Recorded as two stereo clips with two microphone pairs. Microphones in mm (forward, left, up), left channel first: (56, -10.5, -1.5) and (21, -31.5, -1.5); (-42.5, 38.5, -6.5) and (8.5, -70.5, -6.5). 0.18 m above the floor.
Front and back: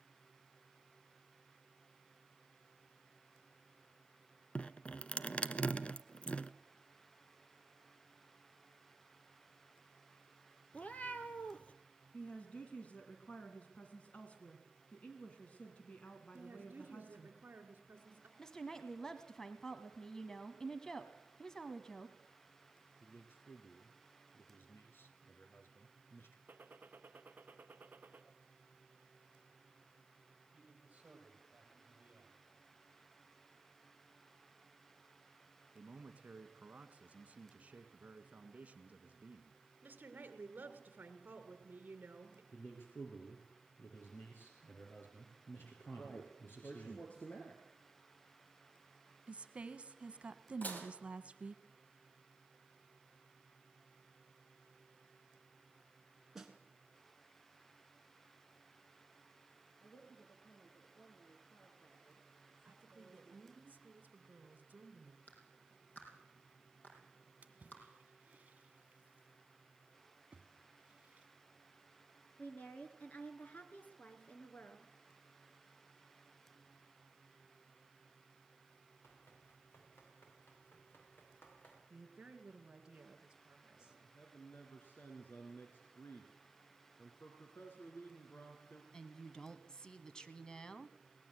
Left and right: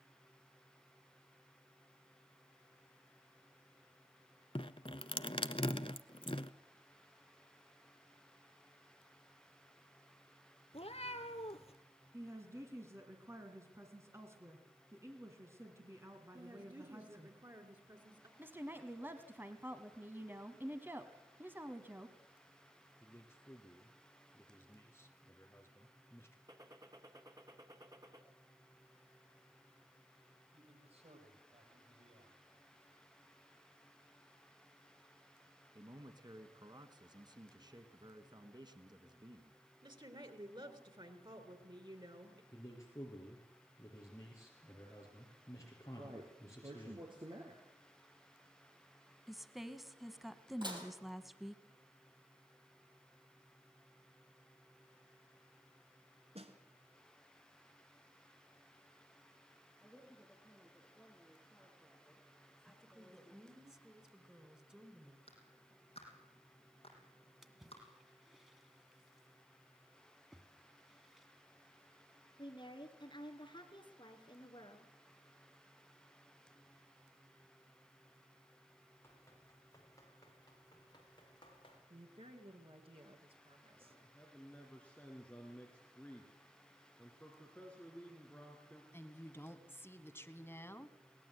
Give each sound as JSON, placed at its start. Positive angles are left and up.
{"t": 4.5, "sound": "dripping", "azimuth_deg": 85, "distance_m": 0.6}
{"t": 10.7, "sound": "a cat meowing", "azimuth_deg": 85, "distance_m": 1.2}
{"t": 12.1, "sound": "a woman speaking", "azimuth_deg": -10, "distance_m": 2.0}
{"t": 16.3, "sound": "a woman speaking", "azimuth_deg": -110, "distance_m": 2.5}
{"t": 18.4, "sound": "a woman speaking", "azimuth_deg": -20, "distance_m": 1.1}
{"t": 23.0, "sound": "a man speaking", "azimuth_deg": 50, "distance_m": 2.5}
{"t": 26.5, "sound": "a gunshot", "azimuth_deg": -115, "distance_m": 1.5}
{"t": 30.5, "sound": "a man speaking", "azimuth_deg": -90, "distance_m": 7.5}
{"t": 35.8, "sound": "a man speaking", "azimuth_deg": -105, "distance_m": 1.6}
{"t": 39.8, "sound": "a woman speaking", "azimuth_deg": -110, "distance_m": 2.5}
{"t": 42.5, "sound": "a man speaking", "azimuth_deg": 55, "distance_m": 4.0}
{"t": 46.0, "sound": "a man speaking", "azimuth_deg": -20, "distance_m": 3.0}
{"t": 49.3, "sound": "a woman speaking", "azimuth_deg": -150, "distance_m": 1.1}
{"t": 50.6, "sound": "dishes clattering", "azimuth_deg": -15, "distance_m": 3.5}
{"t": 56.4, "sound": "a snare drum", "azimuth_deg": -65, "distance_m": 2.0}
{"t": 59.8, "sound": "a woman speaking", "azimuth_deg": 25, "distance_m": 3.5}
{"t": 62.6, "sound": "a woman speaking", "azimuth_deg": -145, "distance_m": 2.0}
{"t": 65.3, "sound": "a clap", "azimuth_deg": 80, "distance_m": 5.0}
{"t": 67.4, "sound": "a splash", "azimuth_deg": -150, "distance_m": 1.7}
{"t": 72.4, "sound": "a woman speaking", "azimuth_deg": 70, "distance_m": 2.0}
{"t": 79.0, "sound": "running footsteps", "azimuth_deg": 45, "distance_m": 8.0}
{"t": 81.9, "sound": "a woman speaking", "azimuth_deg": -80, "distance_m": 2.5}
{"t": 83.8, "sound": "a man speaking", "azimuth_deg": 35, "distance_m": 2.5}
{"t": 88.9, "sound": "a woman speaking", "azimuth_deg": 70, "distance_m": 1.2}